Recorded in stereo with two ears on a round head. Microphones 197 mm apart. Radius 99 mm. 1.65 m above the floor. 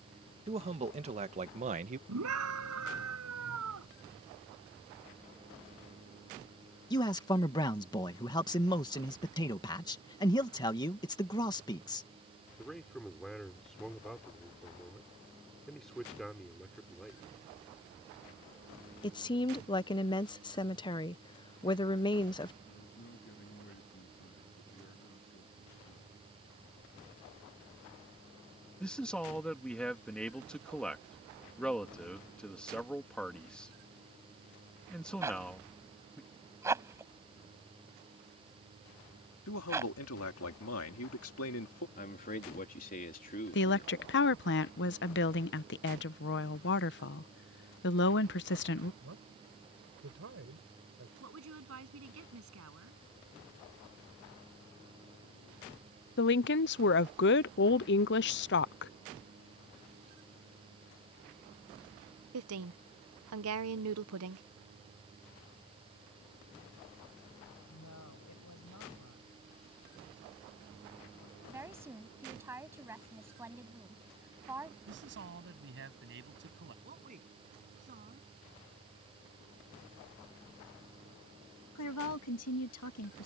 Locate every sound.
0.5 s a man speaking: 30° right (ahead or behind); by 2.0 s 35° right (ahead or behind)
2.1 s a scream: 80° right
6.9 s a man speaking: 20° left (ahead or behind)
12.6 s a man speaking: centre (ahead or behind)
19.0 s a woman speaking: 20° left (ahead or behind)
22.7 s a man speaking: 45° left (ahead or behind)
28.8 s a man speaking: 5° left (ahead or behind)
35.2 s a zipper: 15° right (ahead or behind)
39.5 s a man speaking: 70° left (ahead or behind)
42.0 s a man speaking: 40° left (ahead or behind)
43.5 s a woman speaking: 55° left (ahead or behind)
49.0 s a man speaking: 65° right (ahead or behind)
51.2 s a woman speaking: 65° right (ahead or behind)
56.2 s a woman speaking: 50° left (ahead or behind)
62.3 s a woman speaking: 70° right (ahead or behind)
67.7 s a woman speaking: 85° left
71.5 s a woman speaking: 10° right (ahead or behind)
74.9 s a man speaking: 60° right (ahead or behind)
76.8 s a man speaking: 35° right (ahead or behind)
81.8 s a woman speaking: 85° left